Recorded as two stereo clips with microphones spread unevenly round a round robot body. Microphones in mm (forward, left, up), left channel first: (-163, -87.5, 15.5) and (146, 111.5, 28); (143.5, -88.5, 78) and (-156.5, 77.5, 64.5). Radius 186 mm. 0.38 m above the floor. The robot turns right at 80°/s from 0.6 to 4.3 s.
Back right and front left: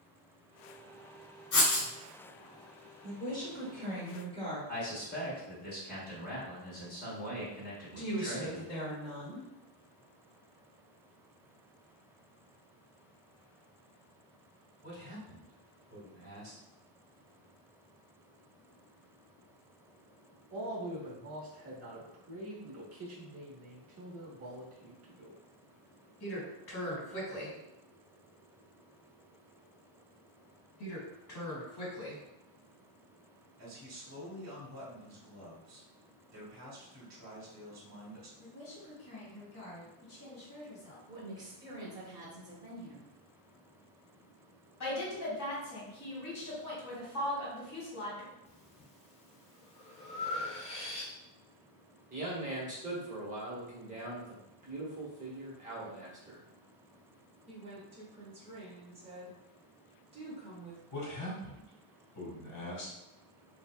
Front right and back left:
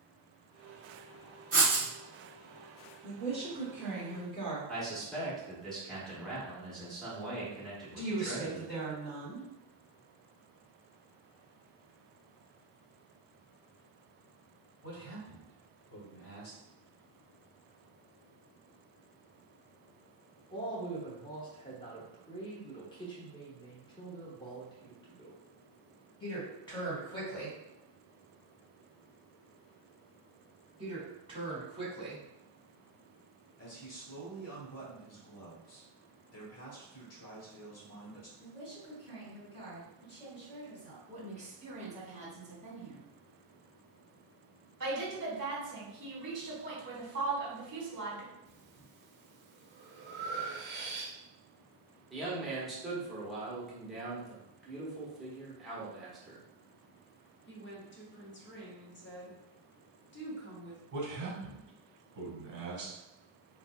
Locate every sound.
1.5 s writing: 165° right, 1.6 m; by 1.9 s 140° right, 1.6 m
3.0 s a woman speaking: 165° left, 1.4 m; by 4.6 s 90° right, 1.4 m
4.7 s a man speaking: 120° right, 1.4 m
7.9 s a woman speaking: 85° right, 1.4 m
14.8 s a man speaking: 5° right, 1.6 m
20.5 s a man speaking: 40° left, 1.0 m
26.2 s a man speaking: 105° right, 1.9 m
30.8 s a man speaking: 140° right, 1.8 m
33.6 s a man speaking: straight ahead, 1.3 m
38.4 s a woman speaking: 105° right, 2.0 m
41.1 s a woman speaking: 105° left, 1.2 m
44.8 s a woman speaking: 165° right, 1.8 m
48.5 s breathing: 160° left, 1.0 m
52.1 s a man speaking: 65° left, 1.2 m
57.5 s a woman speaking: 30° right, 0.9 m
60.9 s a man speaking: 160° right, 1.7 m